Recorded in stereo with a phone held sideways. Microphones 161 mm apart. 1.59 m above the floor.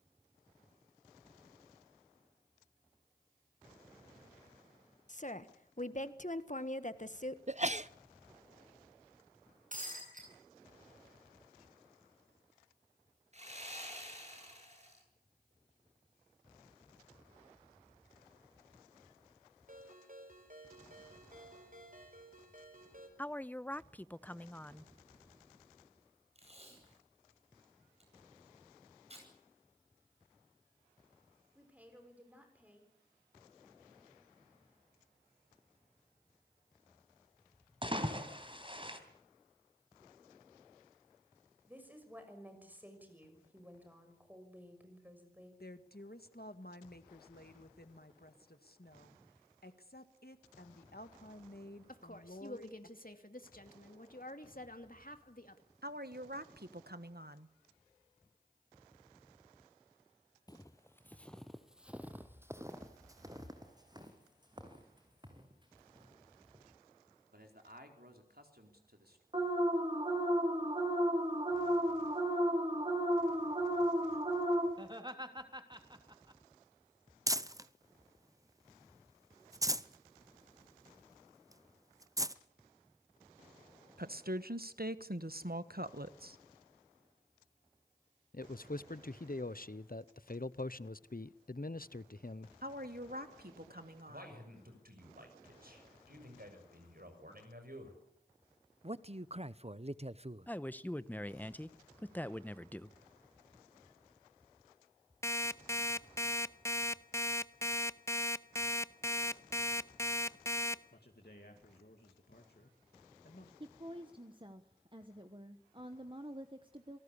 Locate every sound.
5.1 s a woman speaking: 50° left (ahead or behind), 1.5 m
7.5 s a sneeze: 45° right (ahead or behind), 0.9 m
9.7 s breaking glass: 55° right (ahead or behind), 9 m
13.3 s sawing: 45° right (ahead or behind), 10 m
19.7 s a ringtone: 55° right (ahead or behind), 4 m
23.2 s a woman speaking: 10° left (ahead or behind), 0.6 m
26.4 s tape being pulled: 40° right (ahead or behind), 9 m
31.6 s a woman speaking: 10° right (ahead or behind), 6.5 m
37.8 s a splash: 35° right (ahead or behind), 3 m
41.7 s a woman speaking: 10° right (ahead or behind), 6 m
45.6 s a woman speaking: 75° left (ahead or behind), 1.9 m
51.9 s a woman speaking: 60° left (ahead or behind), 2.5 m
55.8 s a woman speaking: 80° right, 1.3 m
60.5 s footsteps: 25° left (ahead or behind), 1.7 m; by 66.7 s 30° right (ahead or behind), 6.5 m
67.3 s a man speaking: 75° right (ahead or behind), 4.5 m
69.3 s an alarm: 35° right (ahead or behind), 4.5 m
74.8 s laughter: 30° right (ahead or behind), 3 m
77.3 s crumpling: 20° right (ahead or behind), 0.7 m
84.0 s a woman speaking: 70° right (ahead or behind), 1.0 m
88.3 s a man speaking: 65° left (ahead or behind), 0.7 m
92.6 s a woman speaking: 70° right (ahead or behind), 2.5 m
94.1 s a man speaking: 70° right (ahead or behind), 6.5 m
98.8 s a man speaking: 40° right (ahead or behind), 0.8 m
100.5 s a man speaking: 10° left (ahead or behind), 0.8 m
105.2 s an alarm clock: 15° left (ahead or behind), 0.8 m
110.9 s a man speaking: 85° left, 2.5 m
113.6 s a woman speaking: 30° right (ahead or behind), 1.2 m